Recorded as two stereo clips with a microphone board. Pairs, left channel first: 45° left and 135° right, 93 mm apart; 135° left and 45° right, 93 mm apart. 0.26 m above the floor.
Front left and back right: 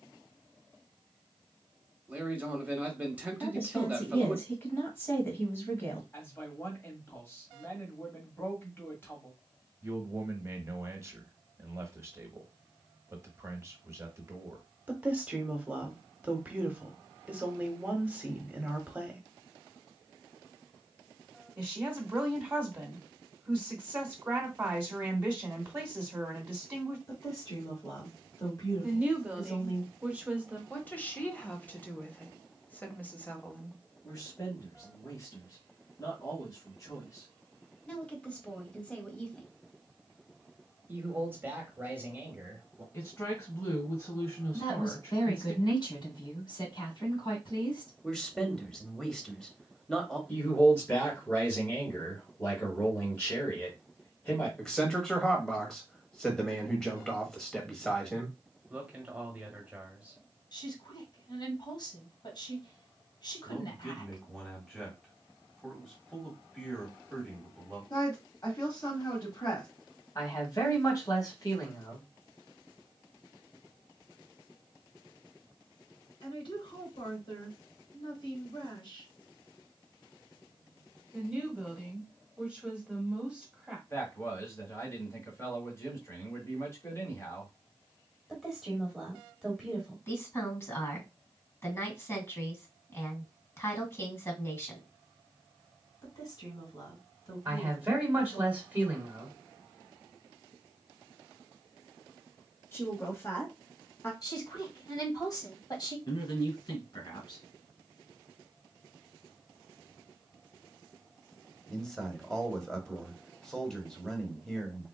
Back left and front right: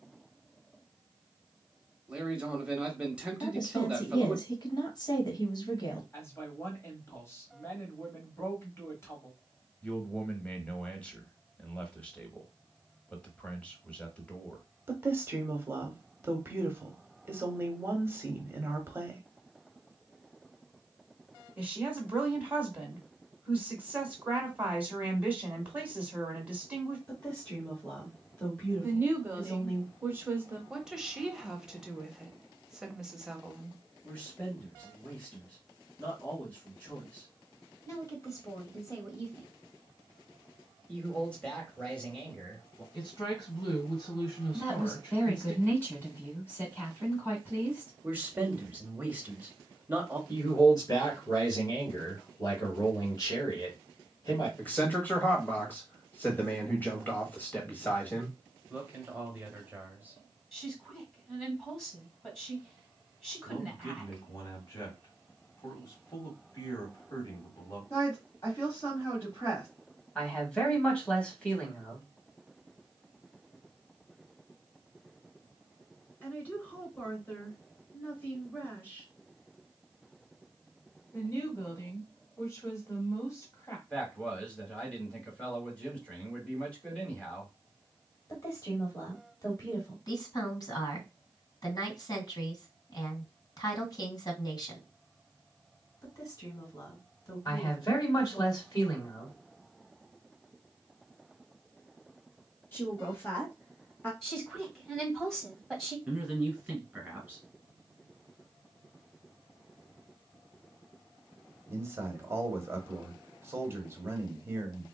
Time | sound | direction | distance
2.1 | a man speaking | 100° right | 0.9 m
3.4 | a woman speaking | 110° left | 1.6 m
6.1 | a man speaking | 95° left | 1.5 m
9.8 | a man speaking | 160° right | 1.0 m
14.9 | a woman speaking | 80° right | 1.1 m
21.6 | a woman speaking | 95° right | 1.1 m
27.1 | a woman speaking | 70° left | 1.7 m
28.8 | a woman speaking | 75° right | 1.1 m
30.7 | a woman speaking | 30° left | 0.9 m
34.0 | a man speaking | 70° left | 1.2 m
37.9 | a woman speaking | 115° left | 1.4 m
40.9 | a man speaking | 165° right | 1.1 m
42.9 | a woman speaking | 95° left | 2.0 m
44.5 | a woman speaking | 70° left | 3 m
48.0 | a man speaking | 20° right | 0.9 m
50.3 | a man speaking | 110° left | 1.5 m
54.6 | a man speaking | 115° left | 1.0 m
58.7 | a man speaking | 85° right | 1.4 m
60.5 | a woman speaking | 50° left | 1.9 m
63.5 | a man speaking | 125° left | 1.3 m
67.9 | a woman speaking | 80° left | 2 m
70.2 | a man speaking | 60° left | 1.3 m
76.2 | a woman speaking | 65° left | 2.5 m
81.1 | a woman speaking | 155° left | 1.5 m
83.9 | a man speaking | 70° left | 1.8 m
88.3 | a woman speaking | 135° left | 1.7 m
90.1 | a woman speaking | 100° left | 2 m
96.0 | a woman speaking | 85° left | 3 m
97.5 | a man speaking | 165° left | 1.2 m
102.7 | a woman speaking | 90° left | 1.3 m
104.2 | a woman speaking | 50° left | 1.9 m
106.1 | a man speaking | 35° left | 1.6 m
111.7 | a man speaking | 30° right | 1.0 m